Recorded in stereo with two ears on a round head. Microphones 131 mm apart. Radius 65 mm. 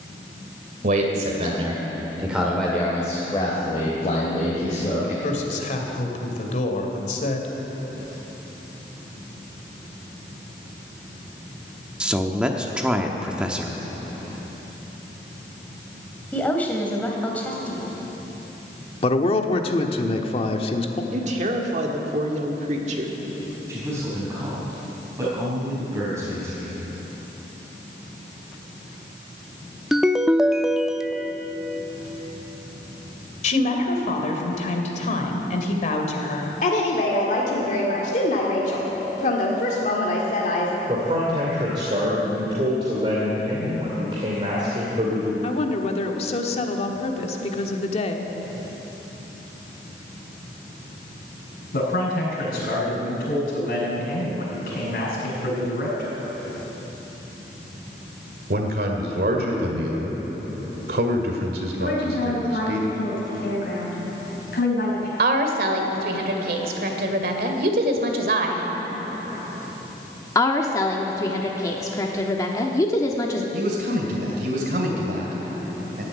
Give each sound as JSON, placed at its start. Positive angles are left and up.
{"t": 0.8, "sound": "a man speaking", "side_deg": -60, "distance_m": 2.0}
{"t": 5.2, "sound": "a man speaking", "side_deg": 55, "distance_m": 2.0}
{"t": 12.0, "sound": "a man speaking", "side_deg": -5, "distance_m": 0.9}
{"t": 16.3, "sound": "a woman speaking", "side_deg": 10, "distance_m": 2.5}
{"t": 19.0, "sound": "a man speaking", "side_deg": 40, "distance_m": 1.2}
{"t": 21.1, "sound": "a woman speaking", "side_deg": -50, "distance_m": 1.7}
{"t": 23.7, "sound": "a man speaking", "side_deg": -20, "distance_m": 4.0}
{"t": 29.9, "sound": "a ringtone", "side_deg": -5, "distance_m": 0.6}
{"t": 33.4, "sound": "a woman speaking", "side_deg": 50, "distance_m": 2.5}
{"t": 36.6, "sound": "a woman speaking", "side_deg": 55, "distance_m": 1.9}
{"t": 40.9, "sound": "a man speaking", "side_deg": -35, "distance_m": 2.5}
{"t": 45.4, "sound": "a woman speaking", "side_deg": 45, "distance_m": 1.3}
{"t": 51.7, "sound": "a man speaking", "side_deg": 65, "distance_m": 5.5}
{"t": 58.5, "sound": "a man speaking", "side_deg": -70, "distance_m": 1.8}
{"t": 61.8, "sound": "a woman speaking", "side_deg": 70, "distance_m": 4.5}
{"t": 65.2, "sound": "a woman speaking", "side_deg": -70, "distance_m": 2.0}
{"t": 70.3, "sound": "a woman speaking", "side_deg": 25, "distance_m": 1.0}
{"t": 73.5, "sound": "a man speaking", "side_deg": -70, "distance_m": 2.5}